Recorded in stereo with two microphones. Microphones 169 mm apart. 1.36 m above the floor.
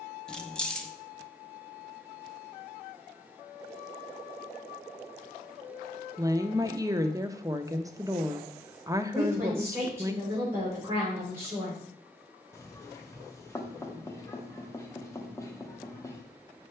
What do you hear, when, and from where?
0.3 s keys jangling: 5° left (ahead or behind), 0.6 m
6.2 s a woman speaking: 20° right (ahead or behind), 0.7 m
9.1 s a woman speaking: 15° right (ahead or behind), 5 m
12.5 s knocking: 20° left (ahead or behind), 1.2 m